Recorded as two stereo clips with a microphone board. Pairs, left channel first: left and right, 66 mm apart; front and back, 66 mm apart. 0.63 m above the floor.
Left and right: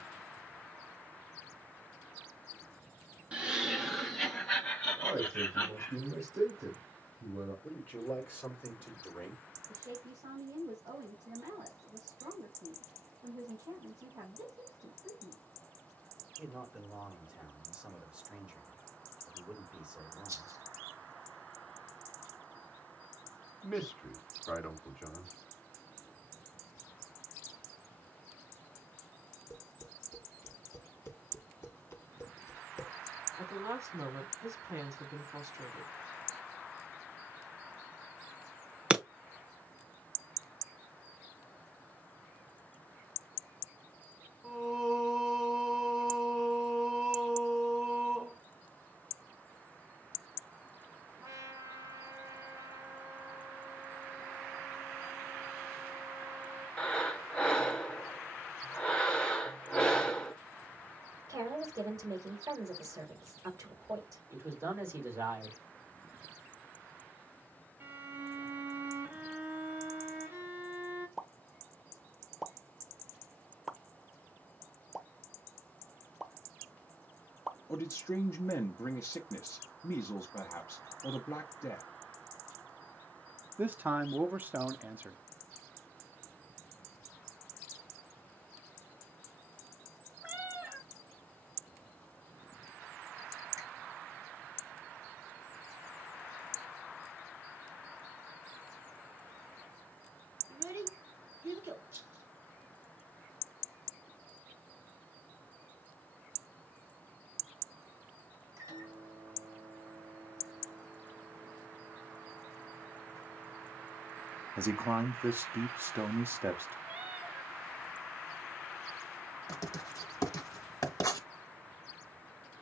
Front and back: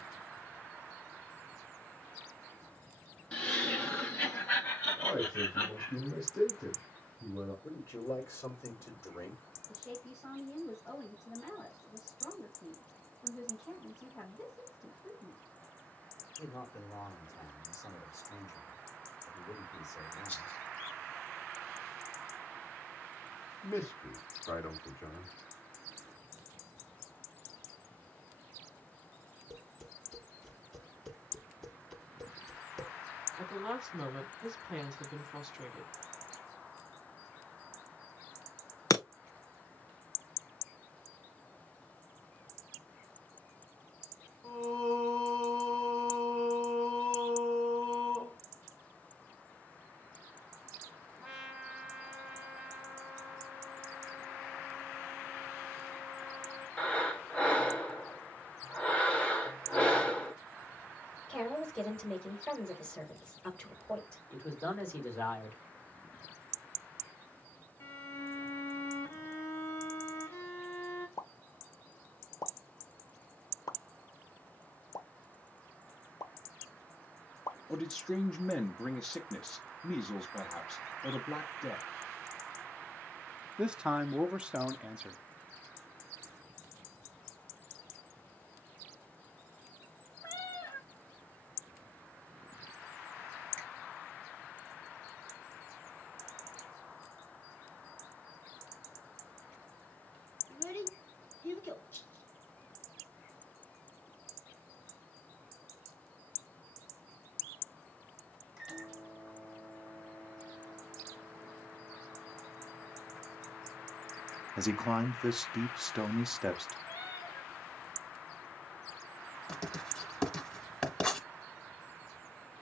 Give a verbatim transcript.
I think you must be mistaken. He went up. Wouldn't you like something to drink? The shape you saw me in was owing to the malice of a stronger king, from whose enchantments you have this instant freed me. He had not been long in town when some of a stranger, but he wouldn't be so long. Mystery, cried Uncle John. At the last moment, his plans had been frustrated. Carol was given to making friends of his servants, up to a point. It was done as he desired. Or did strange men bring a sickness, measles perhaps, or the Black Death? This time Wolverstone answered. Ready? Here we go. As he climbed the steep stony steps,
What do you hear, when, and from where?
3.3 s laughter: 50° right, 1.2 m; by 6.0 s 45° left, 1.7 m
5.0 s a man speaking: 85° right, 2 m
7.6 s a man speaking: 30° left, 1.6 m
9.7 s a woman speaking: 90° right, 4.5 m
16.4 s a man speaking: 25° right, 1.9 m
20.3 s a rattle: 65° right, 4 m
23.6 s a man speaking: straight ahead, 1.9 m
29.5 s tapping: 80° left, 1.4 m
33.4 s a woman speaking: 95° right, 2 m
38.9 s breaking glass: 20° right, 0.9 m
44.4 s singing: 30° right, 1.2 m
51.2 s a trumpet: 90° right, 2.5 m
56.8 s breathing: 35° left, 1.2 m
61.3 s a woman speaking: 75° right, 2.5 m
64.3 s a man speaking: 55° right, 2.5 m
67.8 s a violin: 45° right, 1.2 m
71.2 s a pop: 5° right, 0.6 m
77.7 s a man speaking: 70° left, 0.7 m
83.6 s a man speaking: 115° right, 0.6 m
90.2 s a cat meowing: 35° right, 2 m
93.6 s a finger snap: 65° right, 4 m
100.5 s a child speaking: 50° right, 3 m
101.9 s a rattle: 50° right, 1.6 m
108.6 s a microwave: 95° right, 1.7 m
114.6 s a man speaking: 100° right, 0.7 m
116.8 s a cat meowing: 30° right, 1.6 m
119.5 s writing: 75° left, 1.0 m